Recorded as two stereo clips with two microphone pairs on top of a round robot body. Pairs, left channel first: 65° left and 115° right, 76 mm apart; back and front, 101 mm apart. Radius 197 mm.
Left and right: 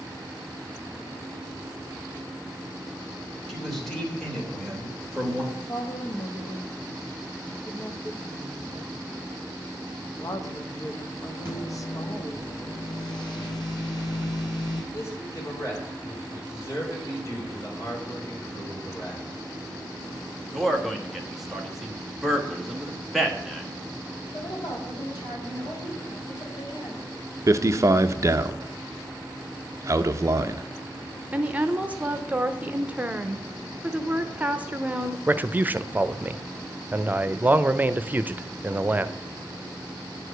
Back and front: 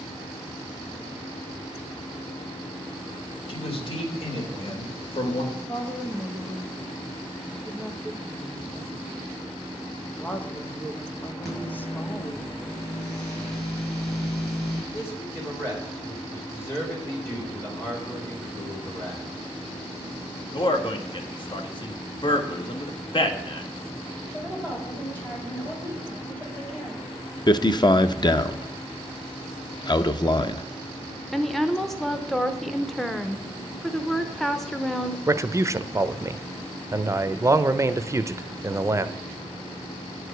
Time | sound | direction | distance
3.5 | a man speaking | 150° left | 3 m
5.5 | a woman speaking | 110° left | 1.4 m
11.4 | a microwave | 95° left | 6.5 m
14.9 | a man speaking | 115° left | 4 m
20.5 | a man speaking | 160° left | 1.7 m
24.2 | a woman speaking | 105° left | 4.5 m
27.5 | a man speaking | 155° right | 0.8 m
31.3 | a woman speaking | 130° right | 1.1 m
35.3 | a man speaking | 65° right | 0.7 m